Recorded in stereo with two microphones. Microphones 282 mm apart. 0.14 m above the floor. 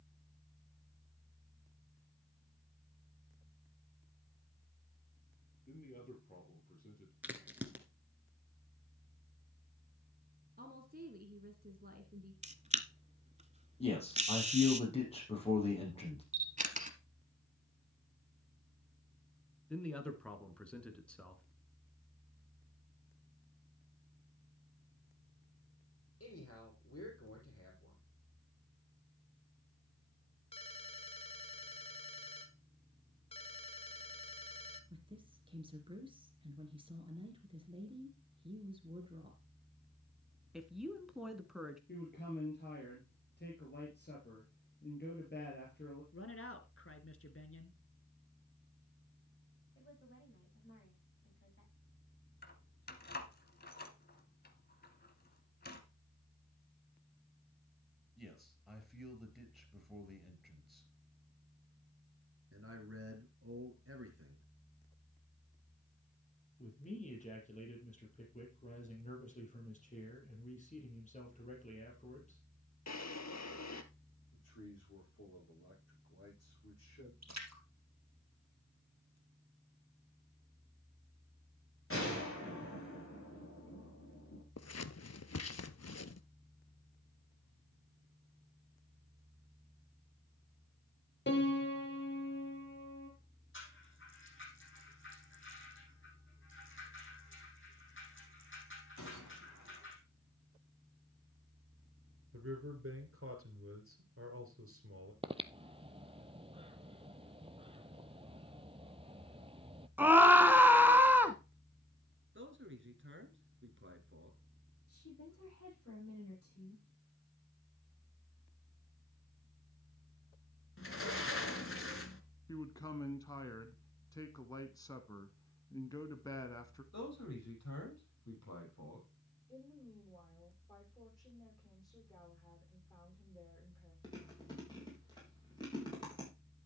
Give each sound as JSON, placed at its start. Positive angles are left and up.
{"t": 5.7, "sound": "a man speaking", "side_deg": 30, "distance_m": 3.5}
{"t": 7.2, "sound": "a crack", "side_deg": -5, "distance_m": 1.3}
{"t": 10.6, "sound": "a woman speaking", "side_deg": -30, "distance_m": 1.8}
{"t": 12.4, "sound": "a camera shutter", "side_deg": -25, "distance_m": 0.6}
{"t": 13.8, "sound": "a man speaking", "side_deg": 20, "distance_m": 5.0}
{"t": 16.3, "sound": "a camera shutter", "side_deg": -25, "distance_m": 1.2}
{"t": 19.7, "sound": "a man speaking", "side_deg": 5, "distance_m": 1.6}
{"t": 26.2, "sound": "a man speaking", "side_deg": 55, "distance_m": 4.5}
{"t": 30.5, "sound": "a ringtone", "side_deg": 20, "distance_m": 1.2}
{"t": 34.9, "sound": "a woman speaking", "side_deg": -20, "distance_m": 2.5}
{"t": 40.5, "sound": "a woman speaking", "side_deg": 0, "distance_m": 1.0}
{"t": 41.9, "sound": "a man speaking", "side_deg": 35, "distance_m": 3.0}
{"t": 46.1, "sound": "a man speaking", "side_deg": 50, "distance_m": 1.6}
{"t": 49.8, "sound": "a woman speaking", "side_deg": 45, "distance_m": 9.0}
{"t": 52.4, "sound": "keys jangling", "side_deg": 35, "distance_m": 1.2}
{"t": 58.2, "sound": "a man speaking", "side_deg": 0, "distance_m": 3.0}
{"t": 62.5, "sound": "a man speaking", "side_deg": -55, "distance_m": 1.9}
{"t": 66.6, "sound": "a man speaking", "side_deg": 25, "distance_m": 4.0}
{"t": 72.9, "sound": "a drawer", "side_deg": 75, "distance_m": 1.1}
{"t": 74.3, "sound": "a man speaking", "side_deg": 60, "distance_m": 8.5}
{"t": 77.2, "sound": "a splash", "side_deg": -70, "distance_m": 2.5}
{"t": 81.9, "sound": "a gunshot", "side_deg": 50, "distance_m": 6.0}
{"t": 84.6, "sound": "scissors", "side_deg": 65, "distance_m": 0.7}
{"t": 91.3, "sound": "a piano", "side_deg": 40, "distance_m": 1.5}
{"t": 93.5, "sound": "a rattle", "side_deg": 45, "distance_m": 7.0}
{"t": 99.0, "sound": "a gunshot", "side_deg": 85, "distance_m": 4.0}
{"t": 102.3, "sound": "a man speaking", "side_deg": -50, "distance_m": 3.0}
{"t": 105.2, "sound": "breathing", "side_deg": -20, "distance_m": 0.6}
{"t": 110.0, "sound": "a scream", "side_deg": -5, "distance_m": 1.1}
{"t": 112.3, "sound": "a man speaking", "side_deg": -45, "distance_m": 2.0}
{"t": 114.9, "sound": "a woman speaking", "side_deg": 55, "distance_m": 7.0}
{"t": 120.8, "sound": "a sliding door", "side_deg": 50, "distance_m": 1.1}
{"t": 122.5, "sound": "a man speaking", "side_deg": 15, "distance_m": 1.1}
{"t": 126.9, "sound": "a man speaking", "side_deg": 70, "distance_m": 5.0}
{"t": 129.5, "sound": "a woman speaking", "side_deg": 15, "distance_m": 7.5}
{"t": 134.0, "sound": "chewing", "side_deg": 15, "distance_m": 5.5}